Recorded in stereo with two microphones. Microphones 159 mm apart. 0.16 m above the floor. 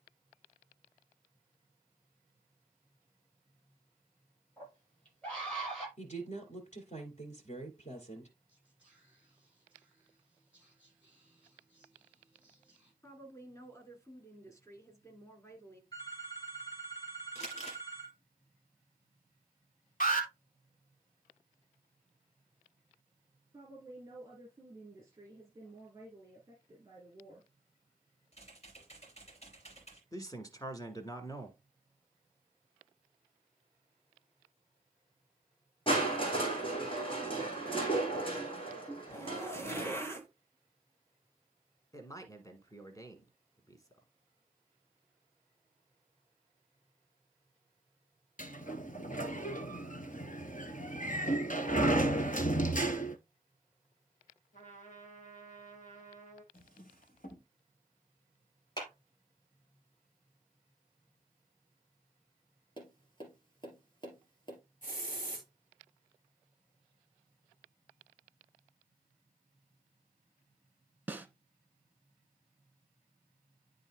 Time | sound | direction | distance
4.6 | a scream | 10° left (ahead or behind) | 6 m
6.0 | a woman speaking | 55° left (ahead or behind) | 2 m
8.5 | whispering | 10° right (ahead or behind) | 5.5 m
13.0 | a woman speaking | 20° left (ahead or behind) | 1.8 m
15.9 | a phone ringing | 25° left (ahead or behind) | 2.5 m
17.4 | crumpling | 50° left (ahead or behind) | 2.0 m
20.0 | an alarm | 65° left (ahead or behind) | 2.5 m
23.5 | a woman speaking | 20° right (ahead or behind) | 2.5 m
28.3 | typing on a keyboard | 45° left (ahead or behind) | 3.5 m
30.1 | a man speaking | 25° left (ahead or behind) | 1.5 m
35.9 | crushing | 35° left (ahead or behind) | 3.5 m
39.1 | a zipper | 15° left (ahead or behind) | 1.8 m
41.9 | a man speaking | 20° left (ahead or behind) | 1.4 m
48.4 | a sliding door | 60° left (ahead or behind) | 0.8 m
54.5 | a trumpet | 60° left (ahead or behind) | 1.3 m
56.5 | a drawer | 65° left (ahead or behind) | 1.7 m
58.8 | a clap | 30° left (ahead or behind) | 3.5 m
62.8 | tapping | 30° left (ahead or behind) | 2.5 m
64.8 | a hiss | 60° left (ahead or behind) | 2.5 m
71.1 | a snare drum | 10° right (ahead or behind) | 0.8 m